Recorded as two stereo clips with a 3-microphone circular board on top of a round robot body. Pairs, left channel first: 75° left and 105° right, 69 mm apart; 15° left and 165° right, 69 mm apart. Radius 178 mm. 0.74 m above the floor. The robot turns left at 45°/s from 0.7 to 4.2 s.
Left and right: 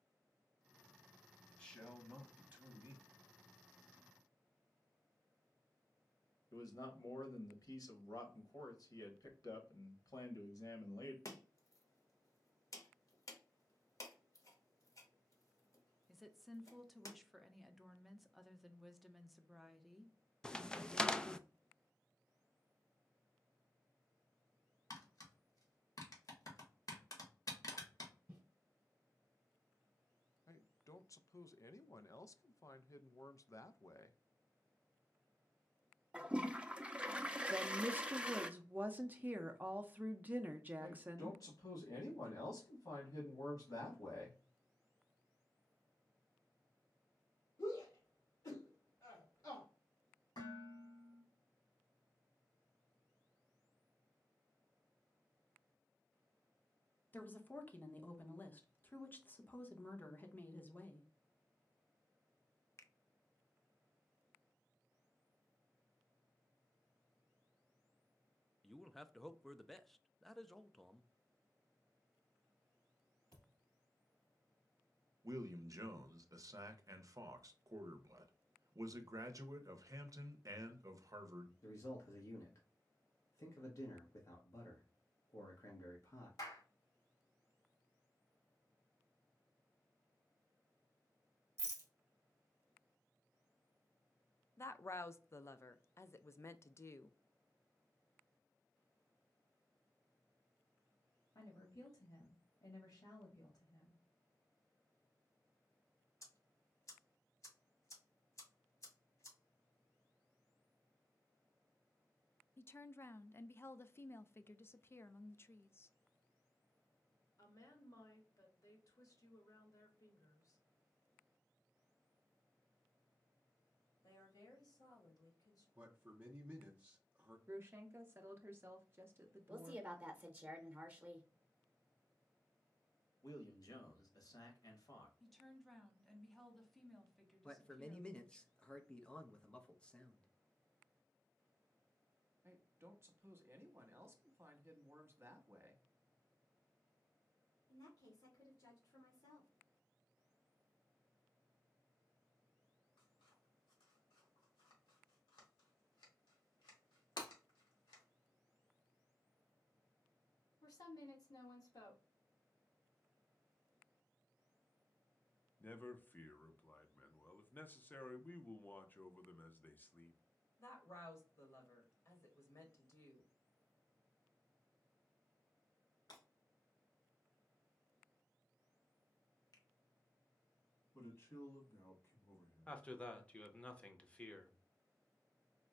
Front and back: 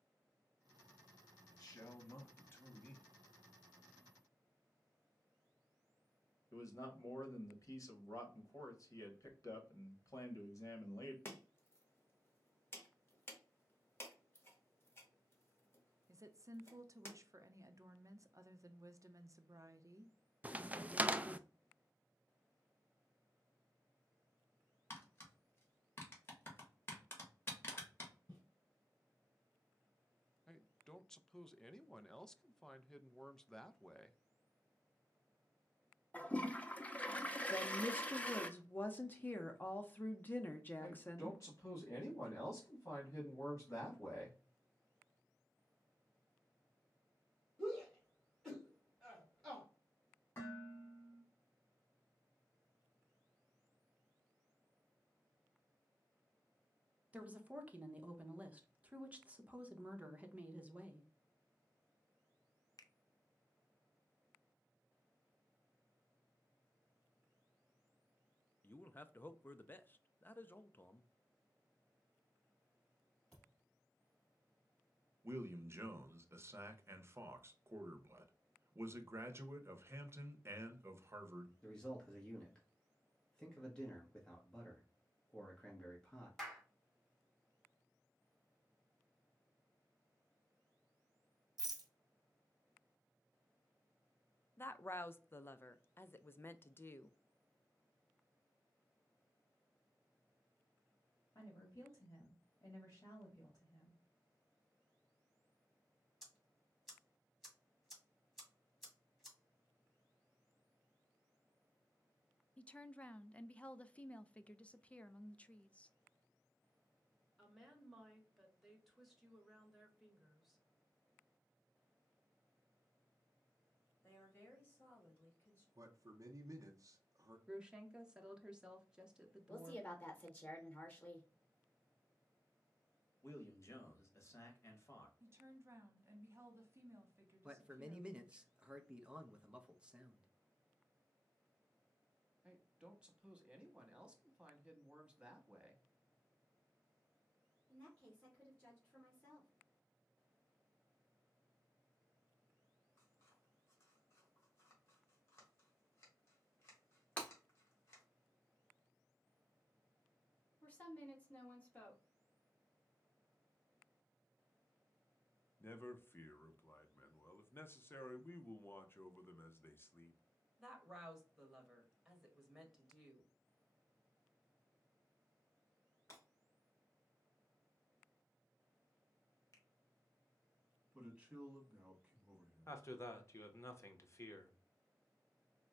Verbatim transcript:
It shall not be to me. It was not more than the piece of rotten quartz he had picked up and planned to examine later. Is it sinful to wish for any adornments other than wisdom and sobriety? I don't suppose anyone else can find hidden worms that way. Then Mister Woods wasn't here all through dinner, Jackson. I don't suppose anyone else can find hidden worms that way. There was a forking in the open list, through which the supposed murderer had made his way. You will have to hope for the best. That is all, Tom. William Jones, a Sack and Fox quarterblatt, was a graduate of Hampton and of Harvard. The result is a unit. Think of a dinner without butter, or a cranberry pie. That roused the lover, as it was meant to do. I never appealed to him. I never shall appeal to him. He turned round and beheld a female figure disappear among the trees. A man might, but they twist you around their fingers. They are very solidly constructed. What, for many minutes, her... Grushenka settled herself just at the door. We'll see about that, said Sheridan harshly. William Jones, a Sack and Fox. He turned round and beheld a female figure disappear. But for many minutes, a heart beat on with a muffled sound. I don't suppose anyone else can find hidden worms that way. In that case, I could have judged for myself. For some minutes, no one spoke. Never fear, replied Manuel. If necessary, we will watch over them as they sleep. That roused the lover, as it was meant to do. But a chill of doubt came over him. After that, you have nothing to fear.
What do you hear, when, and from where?
1.5 s a man speaking: straight ahead, 1.0 m; by 3.1 s 70° right, 1.0 m
6.5 s a man speaking: 55° left, 1.2 m
11.2 s chopping: 65° left, 1.4 m
16.1 s a woman speaking: 165° left, 0.7 m
20.4 s a crack: 145° left, 0.6 m
24.9 s tapping: 65° left, 1.5 m
28.3 s footsteps: 45° right, 1.1 m
30.5 s a man speaking: 95° left, 0.5 m
36.1 s a toilet flushing: 40° right, 0.6 m
37.5 s a woman speaking: 45° right, 0.6 m
40.8 s a man speaking: 60° left, 1.8 m
47.6 s a shout: 100° left, 1.6 m
50.4 s dishes clattering: 70° left, 2 m
57.1 s a woman speaking: 130° left, 0.9 m
62.8 s a finger snap: 30° left, 0.6 m
68.6 s a man speaking: 10° right, 0.5 m
73.3 s a thud: 95° left, 0.7 m
75.2 s a man speaking: 120° right, 0.8 m
81.6 s a man speaking: 90° left, 1.1 m
86.4 s a clap: 100° left, 1.5 m
91.6 s a rattle: 150° right, 0.9 m
94.6 s a woman speaking: 55° left, 0.5 m
101.3 s a woman speaking: 65° left, 1.6 m
106.2 s ticking: 105° left, 2 m
112.6 s a woman speaking: 75° left, 0.5 m
117.4 s a woman speaking: 105° left, 1.5 m
124.0 s a woman speaking: 75° left, 2 m
125.8 s a man speaking: 160° right, 0.7 m
127.5 s a woman speaking: 95° right, 0.7 m
129.5 s a woman speaking: 50° right, 1.0 m
133.2 s a man speaking: 60° left, 1.4 m
135.2 s a woman speaking: 165° left, 1.3 m
137.4 s a man speaking: 135° left, 0.9 m
142.4 s a man speaking: 100° right, 1.2 m
147.7 s a woman speaking: 80° left, 1.9 m
153.0 s scissors: 65° left, 1.1 m
157.2 s breaking glass: 85° left, 1.4 m
160.6 s a woman speaking: 80° left, 1.5 m
165.6 s a man speaking: 35° left, 0.7 m
170.6 s a woman speaking: 110° left, 1.7 m
176.1 s breaking glass: 65° left, 2 m
179.5 s a finger snap: 55° left, 1.0 m
180.9 s a man speaking: 120° left, 1.6 m
182.7 s a man speaking: 15° left, 0.9 m